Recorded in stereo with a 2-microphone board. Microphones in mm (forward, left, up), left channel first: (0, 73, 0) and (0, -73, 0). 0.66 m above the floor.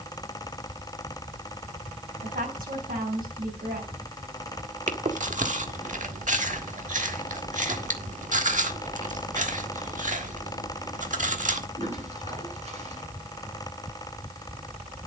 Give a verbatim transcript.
The facts were found to be correct.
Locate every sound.
2.2 s a woman speaking: 75° right (ahead or behind), 3.5 m
4.9 s chewing: 60° right (ahead or behind), 1.4 m
11.8 s a toilet flushing: 50° right (ahead or behind), 9 m